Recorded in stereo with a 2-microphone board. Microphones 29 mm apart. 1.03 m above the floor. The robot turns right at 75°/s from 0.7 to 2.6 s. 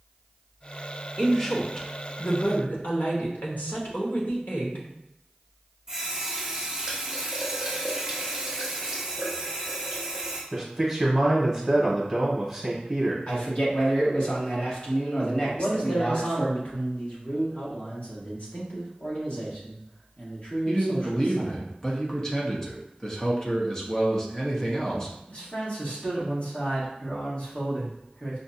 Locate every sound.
1.2 s a woman speaking: 15° right, 1.0 m; by 4.9 s 95° left, 1.0 m
5.9 s a running tap: 15° right (ahead or behind), 1.0 m
10.5 s a man speaking: 10° right (ahead or behind), 0.9 m
13.3 s a man speaking: 45° left (ahead or behind), 1.5 m
15.5 s a man speaking: 50° left (ahead or behind), 1.8 m
20.7 s a man speaking: 25° left (ahead or behind), 0.9 m
25.3 s a man speaking: 55° left (ahead or behind), 1.9 m